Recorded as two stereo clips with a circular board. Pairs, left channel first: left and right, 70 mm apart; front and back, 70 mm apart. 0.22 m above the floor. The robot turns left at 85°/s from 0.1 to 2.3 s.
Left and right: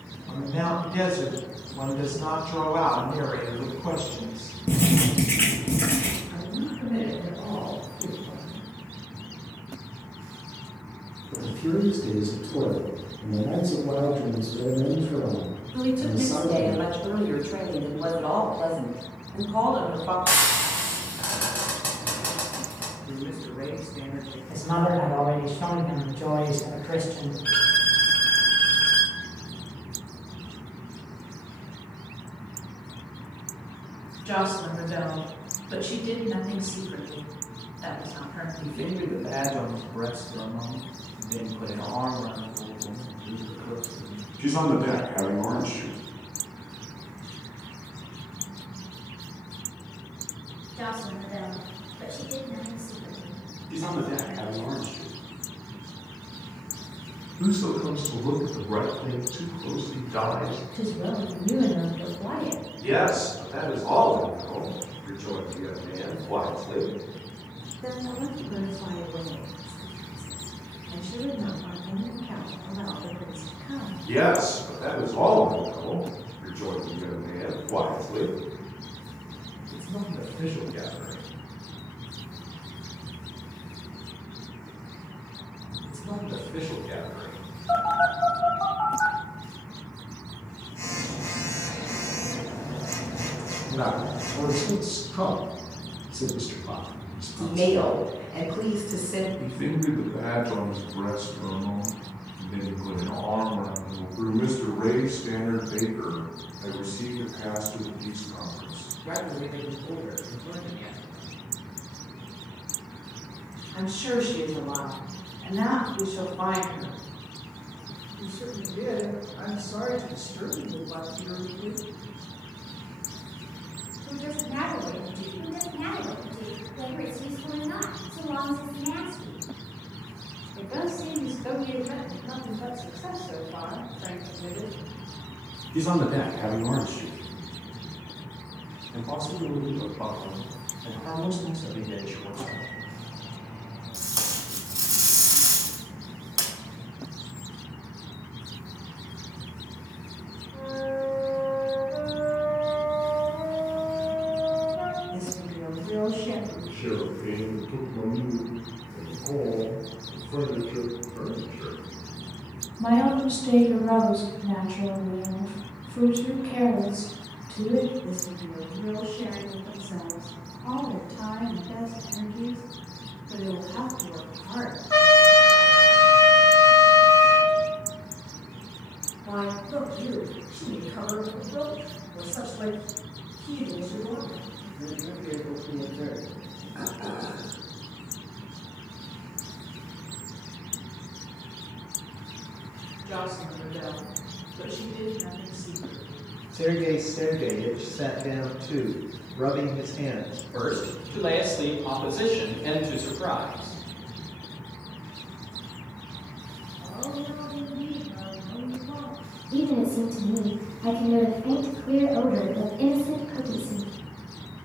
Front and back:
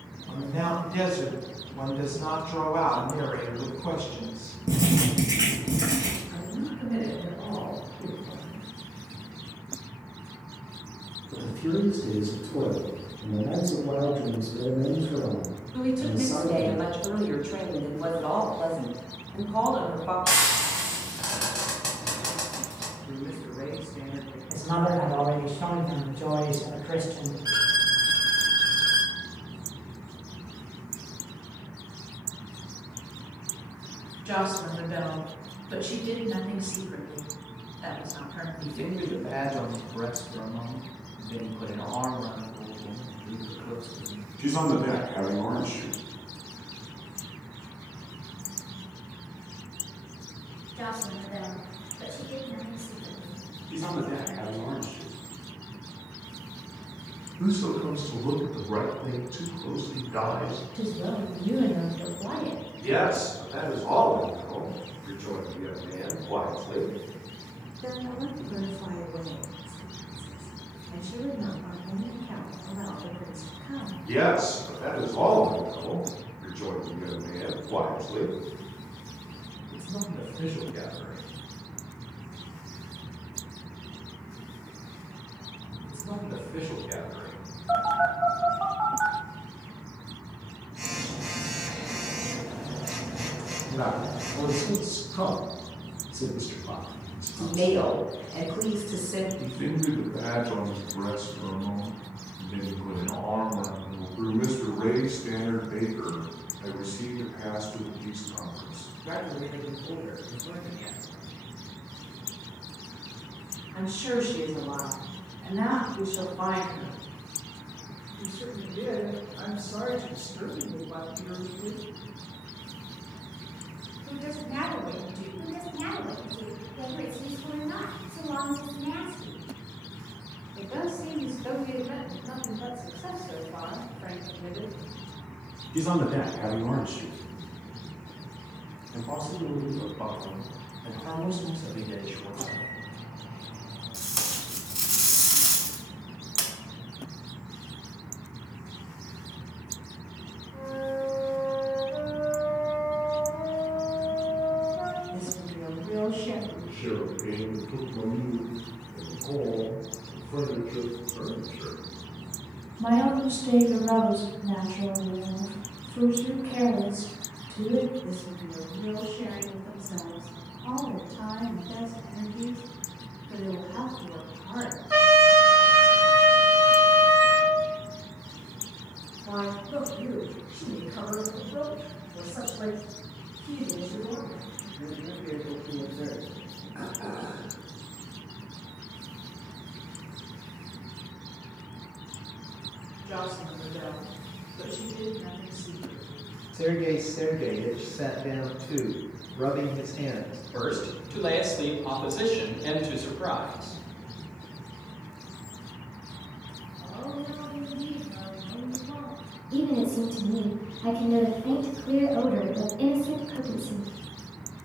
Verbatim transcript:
On the mountain desert, one does not throw out a narrator with questions. I'm not committed at all to it. For the furious days of toil and the nights of wild dreams that remained for long. Billy took this day a much earlier train and was at all pleasant, and called on her father. Did Mister Ray stand at his mother had already shown him the joys of a Christian. Jocelyn rebelled, but she did nothing secretly. That was not her. He fingered the badge on his breast for a moment, and then he put an arm around the old woman and drew her close to him. She's on the deck having orange juice. Jocelyn rebelled, but she did nothing secretly. She's on the deck having orange juice. Whoso comes to look at the bright thing too closely dies. Tis well you and them were quiet. Yes, but that is all we know, rejoined the young man quietly. Then I went to go to fly away, and she would not on any account allow the prince to come. Yes, but that is all we know, rejoined the young man quietly. It's not an official gathering. It's not an official gathering. Now, for instance, come, said Mister Pop. Nailed and pleased to send. He fingered the badge on his breast for a moment, and then he put an arm around him. Through Mister Ray Stannard Baker, I received a pass to the peace conference. Graduated his order in Birmingham. I'm sure she is alive, and now we shall find her. You certainly did. I'm sorry to disturb you with what you're doing. It doesn't matter what you do. It doesn't matter what you do, whether it's useful or not, so long as it's nasty. It does seem as though you've had nothing but success so far, Frank admitted. He's on the deck having orange juice. Impossibility of buckling and harmlessness of a dead short. My own mistake arose natural will, for too careless to it. This would be a real sharing with themselves, all their time and best energies, for they will have to work hard. Why, look you, she may cover with a brooch, or such like heathen as you want. There's no vehicle to observe. Jocelyn rebelled, but she did nothing secretly. Sergei Sergeyevich sat down too, rubbing his hands. First, to lay asleep opposition and to surprise. Oh, no, indeed, no, even it seemed to me I can know the faint, clear odor of innocent potency.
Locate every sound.
0.3 s a man speaking: 175° right, 1.6 m; by 4.6 s 15° left, 1.6 m
4.7 s writing: 150° left, 0.8 m
6.3 s a woman speaking: 75° left, 1.5 m
11.3 s a man speaking: 35° left, 1.9 m
15.7 s a woman speaking: 115° right, 1.0 m
20.3 s frying: 70° left, 1.2 m
23.0 s a man speaking: 55° left, 1.4 m
24.5 s a man speaking: 135° left, 1.2 m
27.4 s a violin: 160° left, 0.6 m
34.2 s a woman speaking: 135° left, 1.2 m
38.6 s a man speaking: 95° right, 1.1 m
44.4 s a man speaking: 45° left, 1.3 m
50.8 s a woman speaking: 40° left, 1.7 m
53.7 s a man speaking: 175° right, 1.5 m
57.4 s a man speaking: 150° left, 1.4 m
60.7 s a woman speaking: 120° left, 1.2 m
62.8 s a man speaking: straight behind, 1.7 m
67.8 s a woman speaking: 165° left, 1.3 m
74.0 s a man speaking: 75° left, 1.4 m
79.7 s a man speaking: 45° left, 1.1 m
85.8 s a man speaking: 165° left, 1.1 m
87.7 s a phone buzzing: 95° left, 0.5 m
93.7 s a man speaking: 15° left, 1.7 m
97.4 s a woman speaking: 165° right, 1.5 m
99.4 s a man speaking: 50° left, 1.5 m
104.2 s a man speaking: 80° left, 1.9 m
109.0 s a man speaking: 140° left, 1.7 m
113.7 s a woman speaking: 170° right, 1.3 m
118.2 s a man speaking: 125° left, 1.7 m
124.1 s a woman speaking: 110° left, 1.3 m
125.4 s a woman speaking: 140° left, 1.2 m
130.6 s a woman speaking: 165° left, 1.6 m
135.7 s a man speaking: 110° left, 1.8 m
138.9 s a man speaking: 160° left, 1.0 m
142.3 s a microwave: 25° left, 1.7 m
143.9 s tape being pulled: 95° right, 0.8 m
150.5 s a flute: 10° left, 0.8 m
155.1 s a woman speaking: 125° right, 1.8 m
156.5 s a man speaking: 60° left, 2.0 m
162.8 s a woman speaking: 150° left, 1.3 m
168.0 s a woman speaking: 145° left, 1.9 m
174.9 s a trumpet: 125° left, 0.7 m
179.2 s a woman speaking: 175° right, 1.0 m
184.8 s a man speaking: 65° right, 1.2 m
186.8 s throat clearing: 150° right, 1.0 m
193.1 s a woman speaking: 145° left, 1.8 m
196.5 s a man speaking: 35° right, 1.1 m
200.5 s a man speaking: 100° left, 1.1 m
206.8 s a woman speaking: 80° right, 1.6 m
209.5 s a woman speaking: 140° right, 1.8 m